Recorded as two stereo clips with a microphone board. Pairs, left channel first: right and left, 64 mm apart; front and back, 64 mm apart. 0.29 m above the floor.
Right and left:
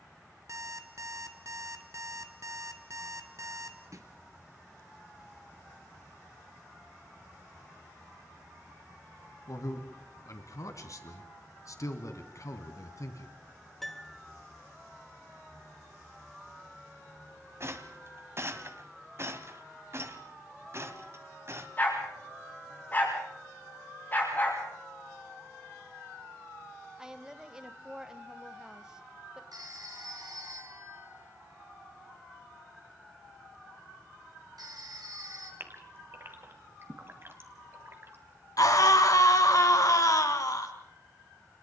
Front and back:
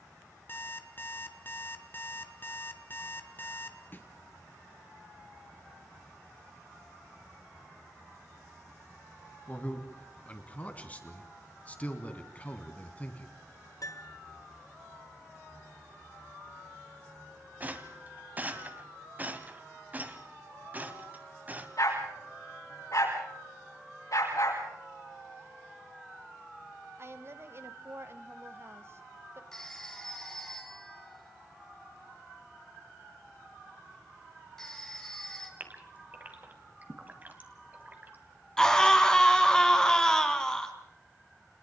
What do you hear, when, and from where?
0.5 s an alarm clock: 55° left, 2.0 m
3.9 s a snare drum: 55° left, 2 m
9.5 s a man speaking: 65° right, 2.5 m
13.8 s a piano: straight ahead, 1.2 m
17.6 s a rattle: 125° left, 1.6 m
21.8 s a dog barking: 30° right, 8 m
27.0 s a woman speaking: 165° left, 1.5 m
29.5 s a phone ringing: 80° left, 3.5 m
35.6 s a gasp: 125° left, 2.5 m
38.6 s a scream: 80° right, 3 m